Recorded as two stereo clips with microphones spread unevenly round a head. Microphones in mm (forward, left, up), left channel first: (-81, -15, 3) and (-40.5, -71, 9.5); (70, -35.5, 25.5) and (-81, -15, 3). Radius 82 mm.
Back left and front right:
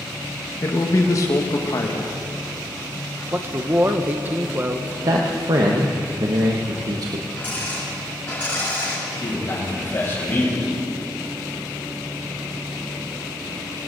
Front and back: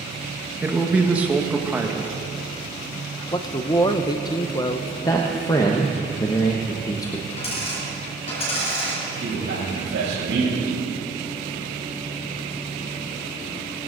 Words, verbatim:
It will be the sole proprietor. What's the War of eighteen twelve? That friend the narrator competes with. You will have to confess to me.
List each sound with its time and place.
0.6 s a man speaking: 95° left, 1.4 m
3.3 s a man speaking: 40° right, 0.8 m
5.0 s a man speaking: 80° right, 1.1 m
7.4 s a dropped coin: 50° left, 7 m
9.2 s a man speaking: straight behind, 6.5 m